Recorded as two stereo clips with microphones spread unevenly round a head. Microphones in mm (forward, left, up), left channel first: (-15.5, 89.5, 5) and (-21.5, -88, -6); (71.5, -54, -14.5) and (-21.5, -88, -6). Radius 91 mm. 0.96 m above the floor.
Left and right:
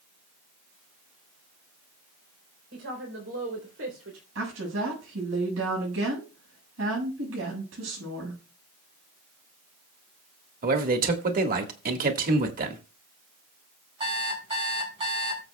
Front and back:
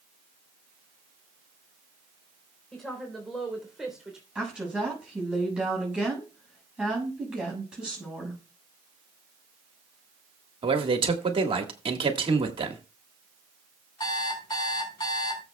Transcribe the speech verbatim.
He taught him the blow with the fist, which... After that, he lay down again and began to snore. However, they took what they liked and kept him with them.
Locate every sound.
2.7 s a woman speaking: 65° right, 4 m; by 4.2 s 75° right, 3.5 m
4.3 s a woman speaking: 80° right, 7 m
10.6 s a man speaking: 130° right, 1.7 m
14.0 s an alarm clock: 25° right, 4.5 m